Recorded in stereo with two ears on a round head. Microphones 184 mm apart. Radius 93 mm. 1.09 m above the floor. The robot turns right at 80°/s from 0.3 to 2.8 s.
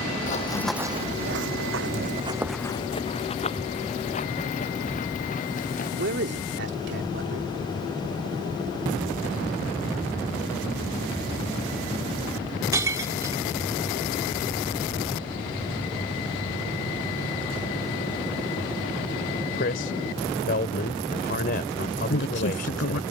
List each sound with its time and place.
0.3 s running footsteps: 40° left (ahead or behind)
6.0 s a man speaking: 55° right (ahead or behind)
12.7 s breaking glass: 15° right (ahead or behind)
19.6 s a man speaking: 45° left (ahead or behind)
22.1 s a woman speaking: 60° left (ahead or behind)